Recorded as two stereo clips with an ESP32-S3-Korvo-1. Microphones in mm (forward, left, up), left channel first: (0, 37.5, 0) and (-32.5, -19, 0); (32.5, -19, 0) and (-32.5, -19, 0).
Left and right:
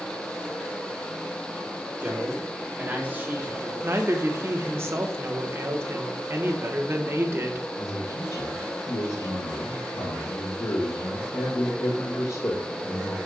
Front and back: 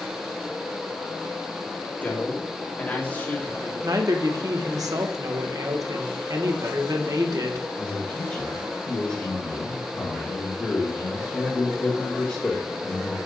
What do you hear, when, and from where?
2.0 s a man speaking: 60° right, 2.5 m
3.8 s a woman speaking: 165° right, 1.3 m
7.8 s a man speaking: 55° left, 1.9 m